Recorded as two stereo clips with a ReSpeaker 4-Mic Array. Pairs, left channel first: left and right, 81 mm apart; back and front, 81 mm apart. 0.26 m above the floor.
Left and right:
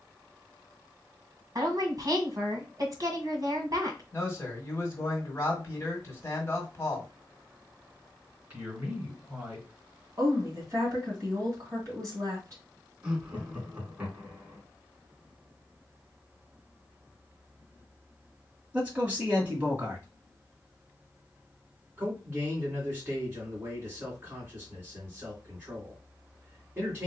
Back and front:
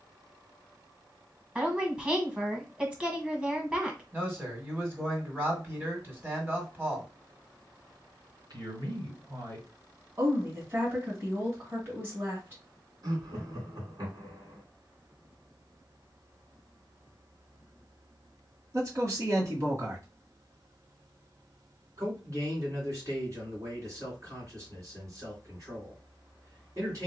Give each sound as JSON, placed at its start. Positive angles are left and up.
{"t": 1.6, "sound": "a woman speaking", "azimuth_deg": -70, "distance_m": 1.9}
{"t": 4.1, "sound": "a man speaking", "azimuth_deg": 50, "distance_m": 1.7}
{"t": 8.5, "sound": "a man speaking", "azimuth_deg": -25, "distance_m": 3.0}
{"t": 10.2, "sound": "a woman speaking", "azimuth_deg": -55, "distance_m": 2.0}
{"t": 13.0, "sound": "laughter", "azimuth_deg": -20, "distance_m": 2.5}
{"t": 18.7, "sound": "a man speaking", "azimuth_deg": -25, "distance_m": 1.7}
{"t": 22.0, "sound": "a man speaking", "azimuth_deg": -30, "distance_m": 2.5}